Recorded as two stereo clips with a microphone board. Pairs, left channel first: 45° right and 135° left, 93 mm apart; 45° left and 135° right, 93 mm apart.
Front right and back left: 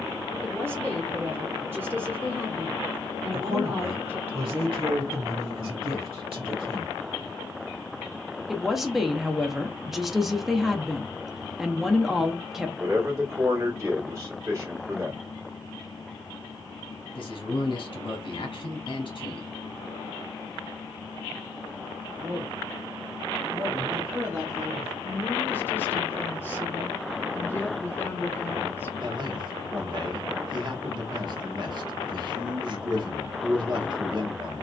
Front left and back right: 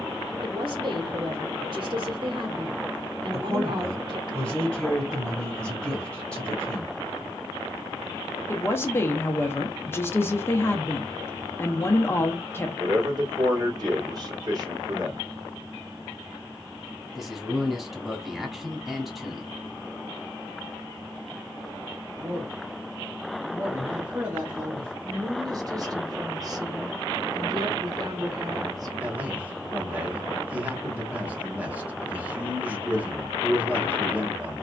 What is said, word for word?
It was paid, however, just as if they had been, and one eye kept Jose carried the money as a gift to the king. It was paid, however, just as if they had been, and one and all kept whatever the coroner did was sufficient for them. This is ruinous to both the action and to me. What? What? I've heard of that fellow. Numerous distant from the sea, and yet without recompense. At length, one day, he happened to pass the nest of a huge griffin who was like a young one.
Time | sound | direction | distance
0.4 | a woman speaking | 160° right | 1.6 m
3.3 | a man speaking | 125° left | 1.5 m
8.5 | a woman speaking | 50° left | 0.6 m
12.8 | a man speaking | 170° right | 1.9 m
17.1 | a man speaking | 45° right | 1.2 m
22.2 | a man speaking | straight behind | 1.0 m
25.1 | a woman speaking | 105° right | 0.8 m
29.0 | a man speaking | 155° left | 1.1 m